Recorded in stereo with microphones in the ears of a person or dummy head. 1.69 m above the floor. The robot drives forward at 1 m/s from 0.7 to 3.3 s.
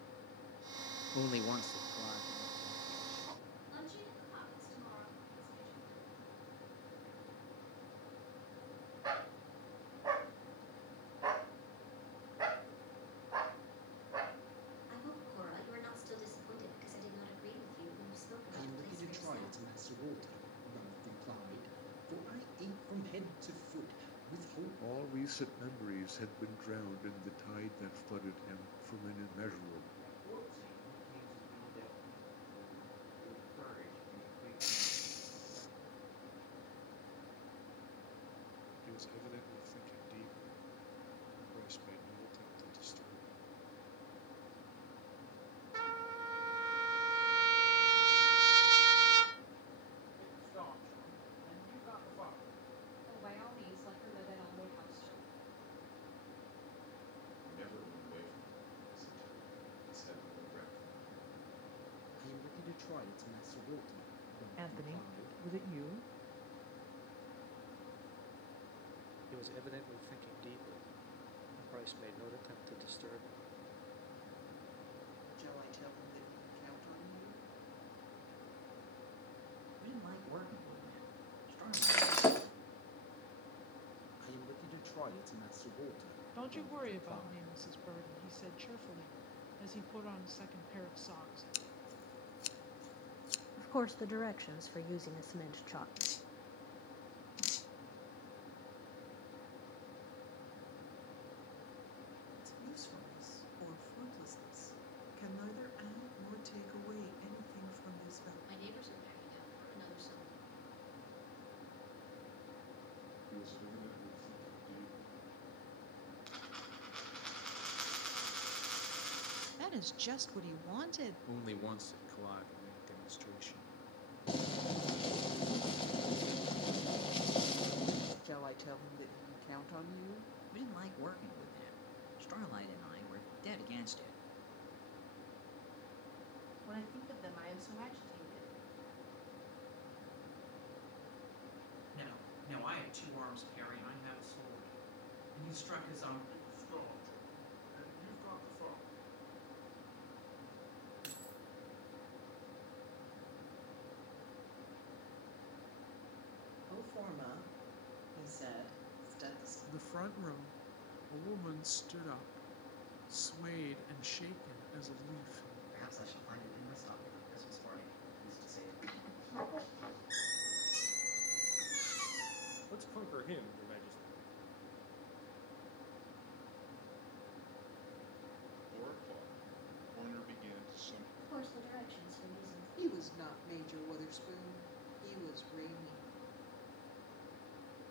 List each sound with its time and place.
1.1 s a man speaking: 65° left (ahead or behind), 0.5 m; by 3.4 s 15° left (ahead or behind), 2.0 m
3.7 s a woman speaking: 75° left (ahead or behind), 6.5 m
9.0 s a dog barking: 10° right (ahead or behind), 3 m
14.9 s a woman speaking: 50° left (ahead or behind), 7 m
18.5 s a man speaking: 65° right (ahead or behind), 2.5 m
24.8 s a man speaking: 50° left (ahead or behind), 0.9 m
30.0 s a man speaking: 50° left (ahead or behind), 7.5 m
34.6 s frying: 45° left (ahead or behind), 0.8 m
38.9 s a man speaking: 40° left (ahead or behind), 1.5 m
45.7 s a trumpet: 30° right (ahead or behind), 1.8 m
50.2 s a man speaking: 35° left (ahead or behind), 9 m
53.1 s a woman speaking: 10° left (ahead or behind), 8.5 m
57.4 s a man speaking: 60° left (ahead or behind), 6 m
62.2 s a man speaking: 50° left (ahead or behind), 1.1 m
64.6 s a woman speaking: 5° right (ahead or behind), 0.6 m
69.3 s a man speaking: 15° right (ahead or behind), 0.9 m
75.4 s a woman speaking: 80° left, 3.5 m
79.8 s a man speaking: 70° right (ahead or behind), 1.6 m
81.7 s breaking glass: 20° left (ahead or behind), 2.5 m
84.2 s a man speaking: 40° left (ahead or behind), 1.3 m
86.3 s a woman speaking: 5° right (ahead or behind), 1.4 m
91.5 s scissors: 75° left (ahead or behind), 0.6 m
93.6 s a woman speaking: 30° left (ahead or behind), 0.6 m
96.0 s dripping: 65° left (ahead or behind), 0.6 m
102.4 s a woman speaking: 90° left, 2 m
108.5 s a woman speaking: 60° left (ahead or behind), 6 m
113.3 s a man speaking: 20° left (ahead or behind), 4 m
116.3 s a dropped coin: 10° left (ahead or behind), 3 m
119.6 s a woman speaking: 70° right (ahead or behind), 0.7 m
121.3 s a man speaking: 75° left (ahead or behind), 1.0 m
124.3 s boiling: 20° left (ahead or behind), 1.9 m
128.2 s a woman speaking: 35° left (ahead or behind), 1.1 m
130.5 s a man speaking: 65° left (ahead or behind), 1.0 m
136.7 s a woman speaking: 5° left (ahead or behind), 4 m
141.9 s a woman speaking: 85° left, 8.5 m
146.3 s a man speaking: 85° left, 6.5 m
151.0 s a dropped coin: 20° right (ahead or behind), 3.5 m
156.7 s a woman speaking: 35° right (ahead or behind), 4 m
159.7 s a woman speaking: 70° left (ahead or behind), 0.9 m
165.7 s a man speaking: 70° left (ahead or behind), 7.5 m
168.8 s a squeak: 20° left (ahead or behind), 1.8 m
172.7 s a man speaking: 45° left (ahead or behind), 1.3 m
178.6 s a man speaking: 50° right (ahead or behind), 2.5 m
181.2 s a woman speaking: 35° left (ahead or behind), 5.5 m
182.8 s a woman speaking: 10° left (ahead or behind), 3.5 m